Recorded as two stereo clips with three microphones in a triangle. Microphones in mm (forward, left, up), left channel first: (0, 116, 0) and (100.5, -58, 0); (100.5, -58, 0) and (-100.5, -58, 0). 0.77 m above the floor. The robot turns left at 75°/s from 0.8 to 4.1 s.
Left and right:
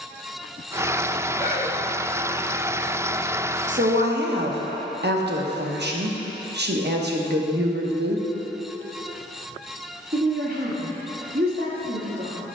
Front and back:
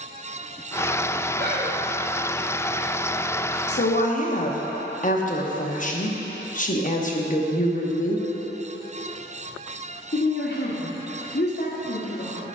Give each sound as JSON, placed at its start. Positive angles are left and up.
{"t": 1.4, "sound": "a man speaking", "azimuth_deg": 170, "distance_m": 1.6}
{"t": 3.7, "sound": "a woman speaking", "azimuth_deg": -10, "distance_m": 0.8}
{"t": 10.1, "sound": "a woman speaking", "azimuth_deg": -25, "distance_m": 1.1}